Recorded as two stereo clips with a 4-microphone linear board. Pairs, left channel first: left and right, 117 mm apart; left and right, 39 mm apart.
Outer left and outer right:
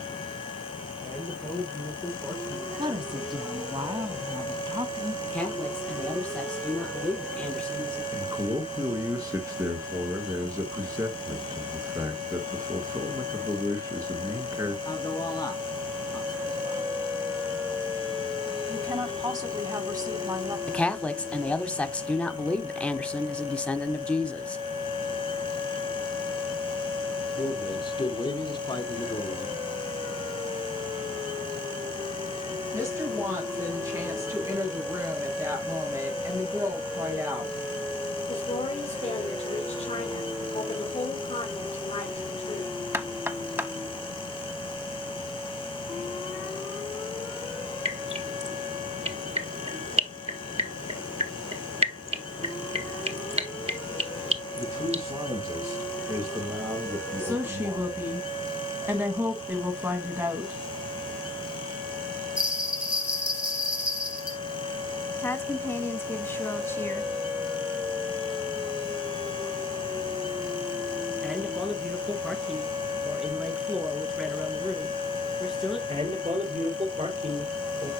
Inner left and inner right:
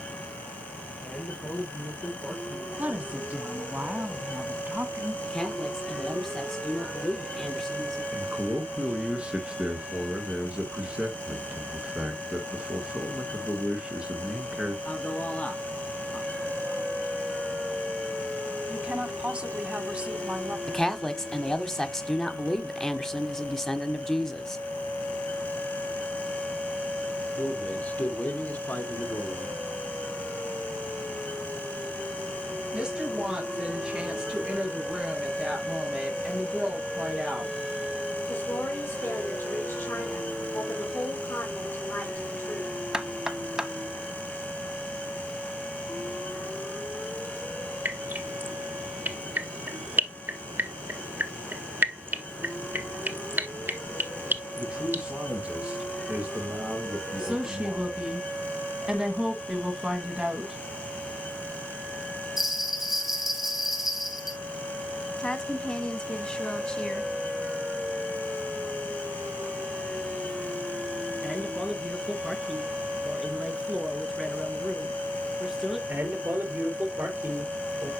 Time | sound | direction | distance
1.0 | a man speaking | 10° left (ahead or behind) | 4 m
2.8 | a woman speaking | 40° right (ahead or behind) | 1.3 m
5.2 | a woman speaking | 10° left (ahead or behind) | 4 m
8.1 | a man speaking | 30° right (ahead or behind) | 3 m
14.8 | a man speaking | 35° left (ahead or behind) | 1.6 m
18.7 | a woman speaking | 30° right (ahead or behind) | 1.3 m
20.7 | a woman speaking | 10° left (ahead or behind) | 1.0 m
27.4 | a man speaking | 45° left (ahead or behind) | 1.6 m
32.7 | a woman speaking | 25° right (ahead or behind) | 4.5 m
38.3 | a woman speaking | 60° left (ahead or behind) | 3 m
42.9 | knocking | 20° right (ahead or behind) | 0.9 m
47.9 | dripping | 65° right (ahead or behind) | 1.0 m
54.6 | a man speaking | 35° right (ahead or behind) | 4 m
57.2 | a woman speaking | 20° right (ahead or behind) | 1.5 m
62.4 | a bell | 10° right (ahead or behind) | 2 m
65.2 | a woman speaking | 20° left (ahead or behind) | 1.2 m
71.2 | a man speaking | 5° right (ahead or behind) | 2.5 m
75.9 | a man speaking | 70° right (ahead or behind) | 3.5 m